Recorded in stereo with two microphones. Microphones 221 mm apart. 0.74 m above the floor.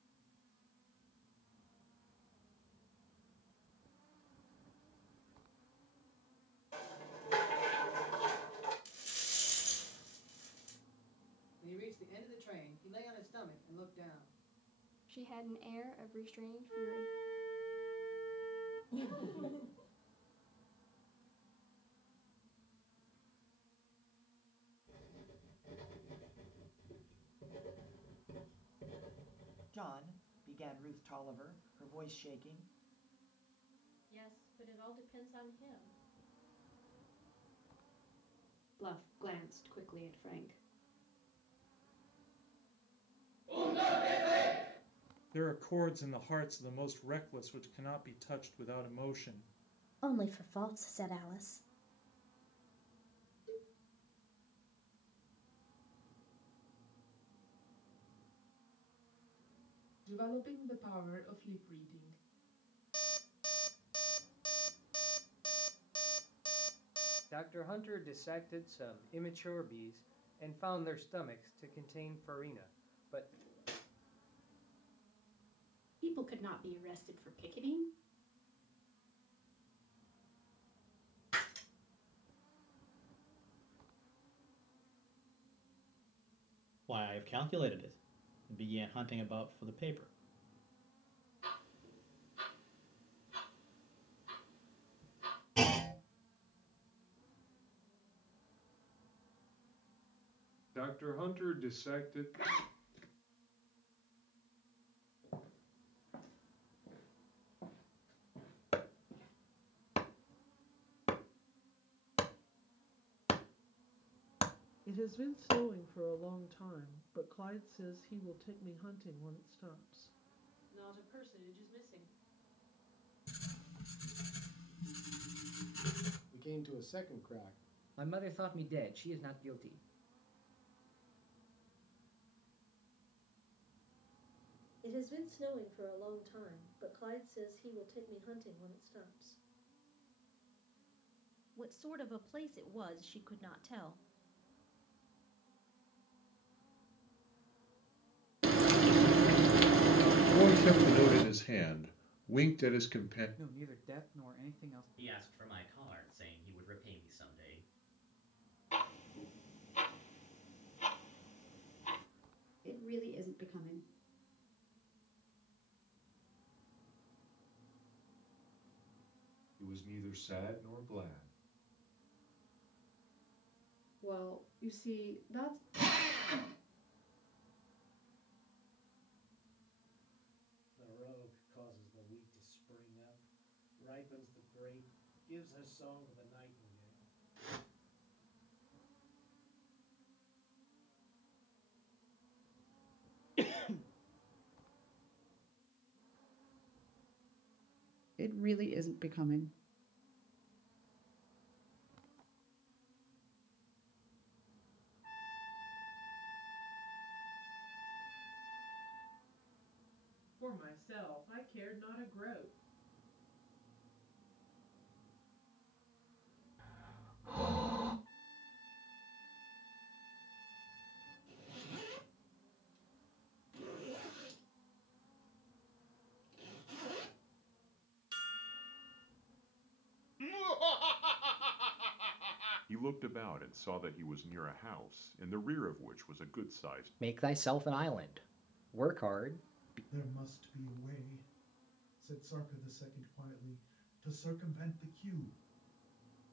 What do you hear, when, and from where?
6.7 s a rattle: 35° left (ahead or behind), 3 m
8.8 s a rattle: 70° left (ahead or behind), 3 m
11.6 s a man speaking: 55° left (ahead or behind), 5.5 m
15.1 s a woman speaking: 5° right (ahead or behind), 0.9 m
16.7 s a flute: 70° left (ahead or behind), 0.8 m
18.9 s laughter: 25° left (ahead or behind), 0.5 m
24.9 s writing: 35° left (ahead or behind), 5.5 m
29.7 s a man speaking: centre (ahead or behind), 1.1 m
34.1 s a woman speaking: 40° left (ahead or behind), 6 m
38.8 s a woman speaking: 25° left (ahead or behind), 1.9 m
43.5 s a shout: 50° right (ahead or behind), 1.0 m
45.3 s a man speaking: 50° left (ahead or behind), 0.8 m
50.0 s a woman speaking: 10° left (ahead or behind), 1.0 m
53.5 s a cowbell: 75° left (ahead or behind), 5 m
60.1 s a woman speaking: 70° left (ahead or behind), 4 m
62.9 s an alarm clock: 20° left (ahead or behind), 0.6 m
67.3 s a man speaking: 10° left (ahead or behind), 0.8 m
73.3 s cutlery clinking: 70° left (ahead or behind), 1.3 m
76.0 s a woman speaking: 60° right (ahead or behind), 1.9 m
81.3 s breaking glass: 75° left (ahead or behind), 3.5 m
86.9 s a man speaking: 30° right (ahead or behind), 0.7 m
91.4 s ticking: 75° right (ahead or behind), 3 m
95.6 s a clunk: centre (ahead or behind), 0.8 m
100.8 s a man speaking: centre (ahead or behind), 1.6 m
102.3 s a zipper: 55° left (ahead or behind), 0.9 m
105.2 s footsteps: 60° left (ahead or behind), 1.5 m; by 109.3 s 35° left (ahead or behind), 4 m
108.7 s chopping: 30° left (ahead or behind), 0.6 m
114.9 s a woman speaking: 5° left (ahead or behind), 0.5 m
120.7 s a woman speaking: 65° right (ahead or behind), 2.5 m
123.3 s writing: 70° left (ahead or behind), 0.6 m
126.3 s a man speaking: 20° left (ahead or behind), 1.0 m
128.0 s a man speaking: 60° right (ahead or behind), 0.8 m
134.8 s a woman speaking: 55° right (ahead or behind), 2 m
141.6 s a woman speaking: 5° right (ahead or behind), 0.8 m
148.4 s frying: 70° right (ahead or behind), 0.8 m
150.2 s a man speaking: 45° left (ahead or behind), 0.9 m
153.4 s a man speaking: 20° right (ahead or behind), 0.6 m
155.0 s a man speaking: 60° right (ahead or behind), 3 m
158.7 s ticking: 35° left (ahead or behind), 0.5 m
162.6 s a woman speaking: 35° right (ahead or behind), 2.5 m
169.6 s a man speaking: 50° right (ahead or behind), 3 m
174.0 s a woman speaking: 55° left (ahead or behind), 1.5 m
175.7 s a drill: 60° right (ahead or behind), 1.4 m
180.8 s a man speaking: 35° left (ahead or behind), 5 m
187.4 s a whoosh: 65° right (ahead or behind), 0.8 m
193.4 s a cough: 30° left (ahead or behind), 0.6 m
198.2 s a woman speaking: 40° right (ahead or behind), 0.5 m
205.0 s a trumpet: 40° left (ahead or behind), 5.5 m
210.4 s a woman speaking: 75° left (ahead or behind), 5 m
216.6 s breathing: 10° right (ahead or behind), 1.3 m
218.1 s a trumpet: 15° left (ahead or behind), 1.3 m
221.3 s a zipper: 90° right, 3 m
228.1 s a chime: 20° right (ahead or behind), 1.0 m
230.2 s laughter: 30° left (ahead or behind), 0.6 m
232.7 s a man speaking: 10° right (ahead or behind), 0.5 m
237.0 s a man speaking: 5° right (ahead or behind), 0.5 m
239.9 s a man speaking: 70° left (ahead or behind), 5.5 m